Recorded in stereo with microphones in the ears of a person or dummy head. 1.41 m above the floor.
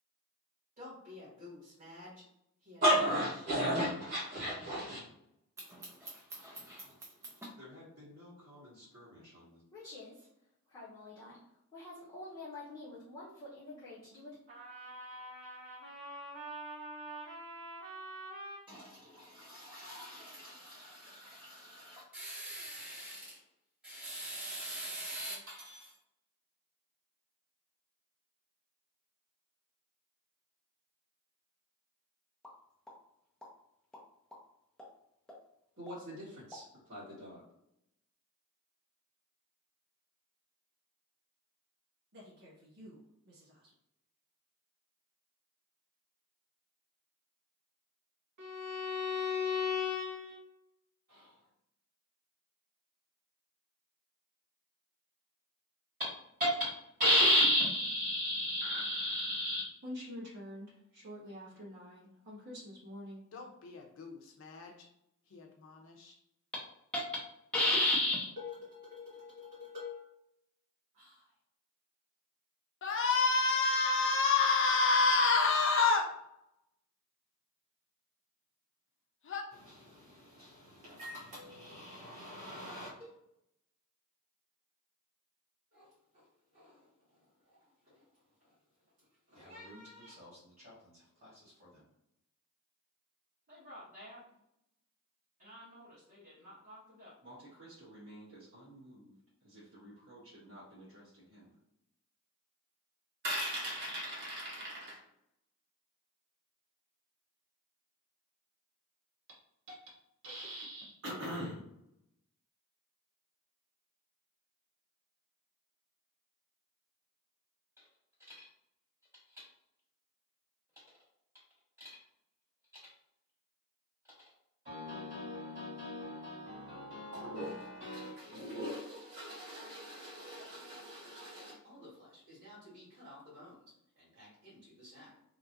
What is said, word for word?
Don't be a goose, Madge, he announced. There had been no common skirmish on the... Riches, cried Molly Dot. What has an old man like me with one foot in the grave to do with... But what's the difference? Replied the dog. That he cared for you, Missus Autumn. When she returned, shortly after nine, on Christmas morning, "Don't be a goose, Madge," he admonished. To themselves, and the chaplains have classes for them. They brought that, and I noticed they did not lock it up. Monte Cristo remained as unmoved as if the reproach had not been addressed to him. All the flesh is now to be cut off the bones and packed into the sack.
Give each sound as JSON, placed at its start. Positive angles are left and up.
{"t": 0.8, "sound": "a woman speaking", "side_deg": -40, "distance_m": 1.5}
{"t": 2.8, "sound": "a dog barking", "side_deg": -50, "distance_m": 1.3}
{"t": 5.6, "sound": "scissors", "side_deg": -15, "distance_m": 0.6}
{"t": 7.5, "sound": "a man speaking", "side_deg": -70, "distance_m": 1.5}
{"t": 9.7, "sound": "a woman speaking", "side_deg": 20, "distance_m": 1.0}
{"t": 14.5, "sound": "a trumpet", "side_deg": -60, "distance_m": 1.3}
{"t": 18.7, "sound": "a toilet flushing", "side_deg": -20, "distance_m": 0.8}
{"t": 22.1, "sound": "a squeak", "side_deg": -5, "distance_m": 0.6}
{"t": 25.5, "sound": "cutlery clinking", "side_deg": -65, "distance_m": 1.7}
{"t": 32.4, "sound": "a pop", "side_deg": 5, "distance_m": 0.6}
{"t": 35.8, "sound": "a man speaking", "side_deg": -70, "distance_m": 1.7}
{"t": 42.1, "sound": "a woman speaking", "side_deg": -55, "distance_m": 0.6}
{"t": 48.4, "sound": "a violin", "side_deg": -60, "distance_m": 1.2}
{"t": 51.1, "sound": "whispering", "side_deg": -75, "distance_m": 1.5}
{"t": 56.0, "sound": "a hiss", "side_deg": -40, "distance_m": 1.8}
{"t": 59.8, "sound": "a woman speaking", "side_deg": -60, "distance_m": 1.3}
{"t": 63.3, "sound": "a woman speaking", "side_deg": 70, "distance_m": 0.6}
{"t": 66.5, "sound": "a hiss", "side_deg": 5, "distance_m": 0.7}
{"t": 68.4, "sound": "dishes clattering", "side_deg": -40, "distance_m": 2.0}
{"t": 70.9, "sound": "whispering", "side_deg": -45, "distance_m": 1.0}
{"t": 72.8, "sound": "a shout", "side_deg": 55, "distance_m": 0.5}
{"t": 79.5, "sound": "a microwave", "side_deg": -40, "distance_m": 0.7}
{"t": 83.0, "sound": "a cowbell", "side_deg": -30, "distance_m": 1.2}
{"t": 85.7, "sound": "a cat meowing", "side_deg": -45, "distance_m": 1.5}
{"t": 89.3, "sound": "a man speaking", "side_deg": -45, "distance_m": 2.0}
{"t": 93.5, "sound": "a woman speaking", "side_deg": -45, "distance_m": 1.4}
{"t": 97.2, "sound": "a man speaking", "side_deg": -65, "distance_m": 0.8}
{"t": 103.2, "sound": "a rattle", "side_deg": -55, "distance_m": 0.9}
{"t": 109.3, "sound": "a hiss", "side_deg": -75, "distance_m": 0.9}
{"t": 111.0, "sound": "throat clearing", "side_deg": -60, "distance_m": 0.7}
{"t": 117.8, "sound": "a dropped coin", "side_deg": -15, "distance_m": 1.1}
{"t": 124.7, "sound": "a piano", "side_deg": -35, "distance_m": 1.9}
{"t": 127.1, "sound": "a toilet flushing", "side_deg": -50, "distance_m": 0.8}
{"t": 131.6, "sound": "a man speaking", "side_deg": -80, "distance_m": 1.6}